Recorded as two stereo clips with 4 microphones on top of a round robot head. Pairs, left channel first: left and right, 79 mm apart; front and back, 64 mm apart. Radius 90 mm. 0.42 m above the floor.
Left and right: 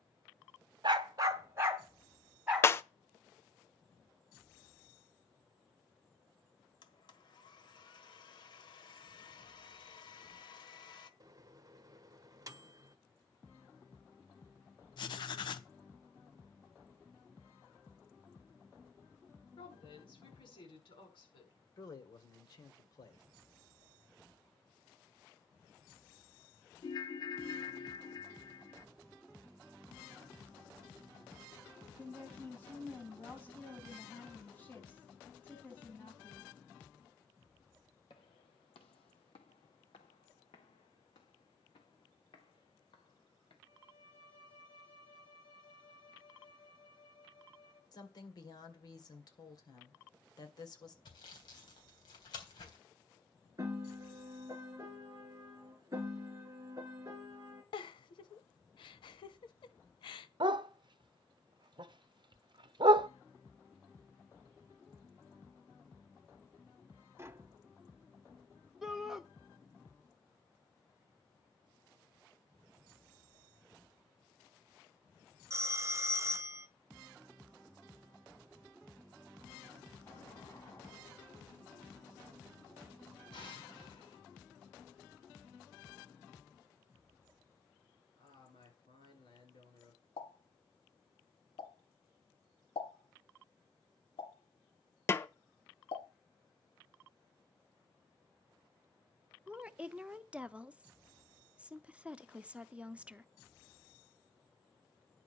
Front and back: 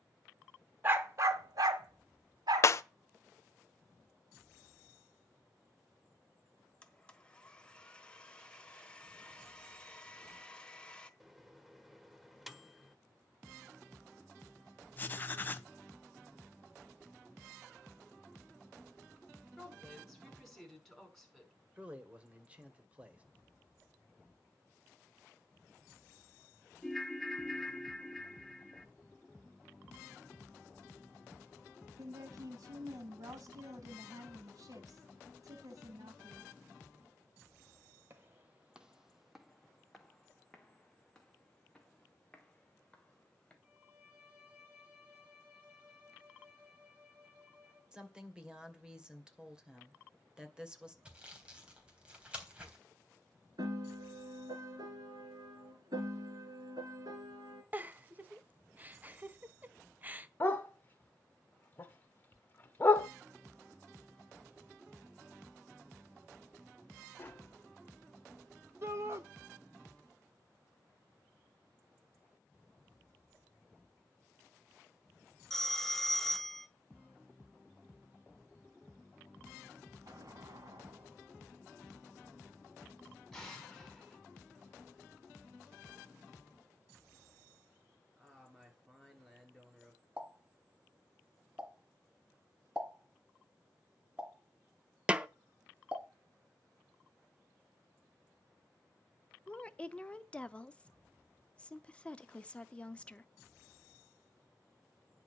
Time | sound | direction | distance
0.8 | a dog barking | 120° right | 0.8 m
2.6 | breaking glass | 35° left | 0.7 m
6.8 | a blender | 75° left | 1.3 m
11.2 | a microwave | 90° right | 1.0 m
15.0 | writing | 65° left | 0.8 m
19.6 | a woman speaking | 90° left | 5.5 m
21.8 | a man speaking | 115° left | 1.9 m
26.8 | a ringtone | 90° left | 0.9 m
32.0 | a woman speaking | 160° left | 3 m
38.1 | footsteps | 135° left | 0.7 m
43.6 | a violin | 105° left | 6.5 m
47.9 | a woman speaking | 105° left | 2.5 m
51.0 | sawing | 110° left | 3.5 m
53.6 | a piano | 150° right | 2 m
57.7 | a giggle | 115° left | 0.6 m
60.4 | a dog barking | 65° right | 0.7 m
67.2 | tapping | 45° right | 0.9 m
68.8 | a shout | 175° right | 0.9 m
75.5 | a phone ringing | 80° right | 0.7 m
80.1 | an explosion | 150° left | 3 m
83.3 | an explosion | 90° left | 4.5 m
88.2 | a man speaking | 95° left | 6 m
90.2 | a pop | 110° left | 1.6 m
95.1 | a snare drum | 120° left | 0.7 m
99.5 | a woman speaking | 35° right | 0.8 m